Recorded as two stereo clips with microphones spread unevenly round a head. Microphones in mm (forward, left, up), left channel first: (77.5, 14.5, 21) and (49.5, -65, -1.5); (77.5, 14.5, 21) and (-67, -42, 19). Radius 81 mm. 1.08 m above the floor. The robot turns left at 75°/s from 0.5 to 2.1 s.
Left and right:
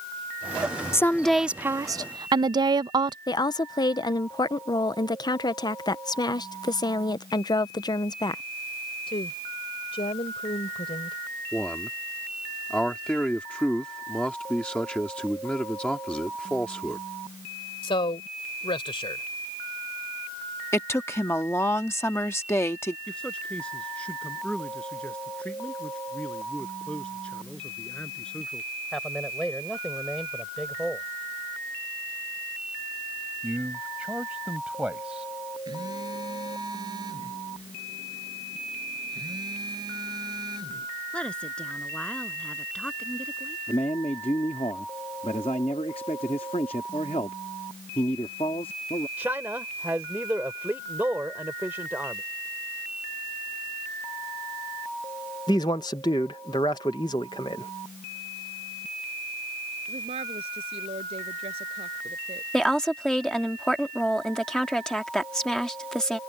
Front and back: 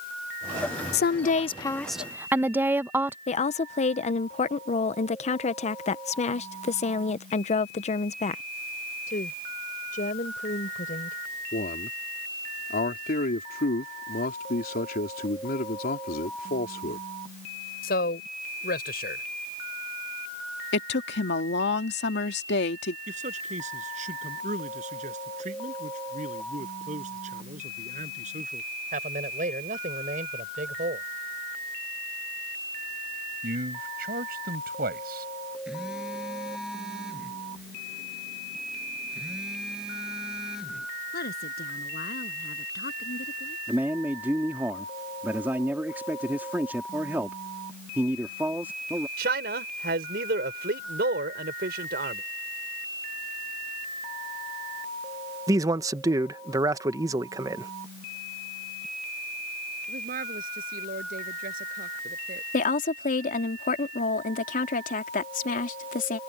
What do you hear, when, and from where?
0.9 s a woman speaking: 5° left; by 3.2 s 80° right
3.3 s a woman speaking: 35° left
9.1 s a woman speaking: 65° left
11.5 s a man speaking: 5° right
17.8 s a man speaking: 55° left
20.7 s a woman speaking: 10° left
23.1 s a man speaking: 155° left
28.9 s a man speaking: 155° left
33.4 s a man speaking: 165° left
35.7 s a phone buzzing: 70° right
41.1 s a woman speaking: 5° right
43.7 s a man speaking: 125° left
49.2 s a man speaking: 170° left
55.5 s a man speaking: 135° left
59.9 s a woman speaking: 125° right
62.5 s a woman speaking: 15° right